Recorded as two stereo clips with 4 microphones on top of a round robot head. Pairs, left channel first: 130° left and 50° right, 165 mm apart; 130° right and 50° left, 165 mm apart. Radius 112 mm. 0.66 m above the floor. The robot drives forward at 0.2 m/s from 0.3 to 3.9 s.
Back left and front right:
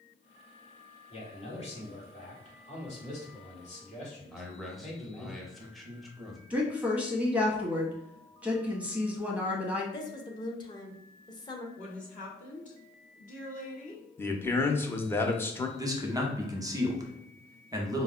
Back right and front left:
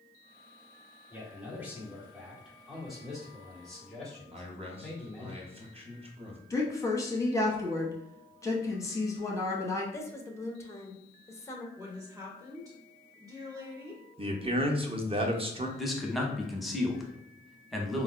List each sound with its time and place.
1.1 s a man speaking: 120° left, 1.3 m; by 5.3 s 145° left, 1.6 m
4.3 s a man speaking: 40° left, 0.9 m
6.5 s a woman speaking: 115° right, 0.9 m
9.9 s a woman speaking: 170° left, 0.7 m
11.8 s a woman speaking: 115° left, 1.3 m
14.2 s a man speaking: 65° left, 0.6 m
15.8 s a man speaking: 40° right, 0.8 m